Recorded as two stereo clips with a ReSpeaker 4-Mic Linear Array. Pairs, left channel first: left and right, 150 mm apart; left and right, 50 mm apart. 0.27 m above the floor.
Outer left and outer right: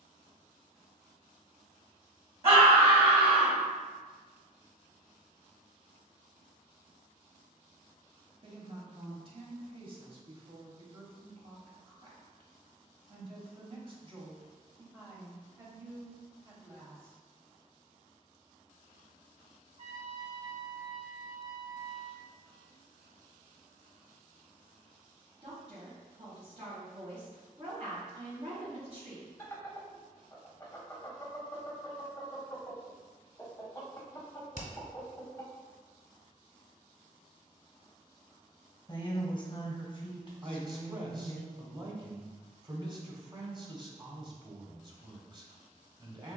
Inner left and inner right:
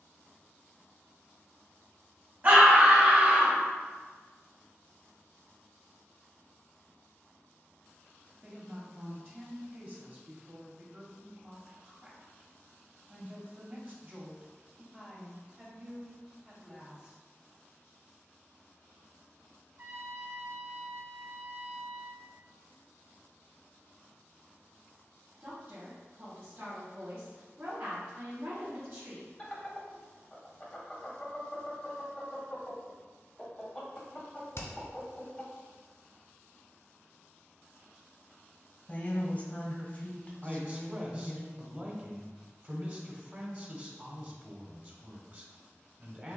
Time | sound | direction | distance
2.4 | a scream | 45° right (ahead or behind) | 1.9 m
8.4 | a woman speaking | 35° right (ahead or behind) | 1.1 m
14.9 | a woman speaking | 20° right (ahead or behind) | 1.4 m
19.8 | a trumpet | 55° right (ahead or behind) | 1.1 m
25.4 | a woman speaking | 45° right (ahead or behind) | 1.8 m
29.4 | laughter | 15° left (ahead or behind) | 1.4 m
34.5 | hammering | 70° left (ahead or behind) | 1.0 m
38.9 | a woman speaking | 35° left (ahead or behind) | 1.1 m
40.4 | a man speaking | 35° right (ahead or behind) | 1.0 m